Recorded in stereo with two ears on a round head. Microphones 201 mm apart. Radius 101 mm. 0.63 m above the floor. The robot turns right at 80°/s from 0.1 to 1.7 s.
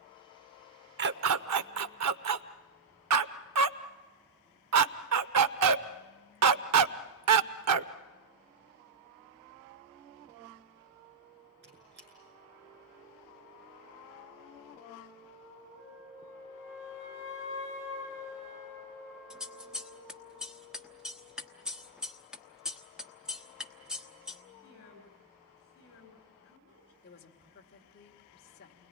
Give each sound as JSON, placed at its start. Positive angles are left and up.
{"t": 1.0, "sound": "a dog barking", "side_deg": -45, "distance_m": 0.6}
{"t": 11.6, "sound": "a squeak", "side_deg": -50, "distance_m": 6.5}
{"t": 15.8, "sound": "a flute", "side_deg": 55, "distance_m": 9.5}
{"t": 19.3, "sound": "scissors", "side_deg": -5, "distance_m": 1.1}
{"t": 24.6, "sound": "a woman speaking", "side_deg": 50, "distance_m": 9.5}
{"t": 27.0, "sound": "a woman speaking", "side_deg": 45, "distance_m": 2.5}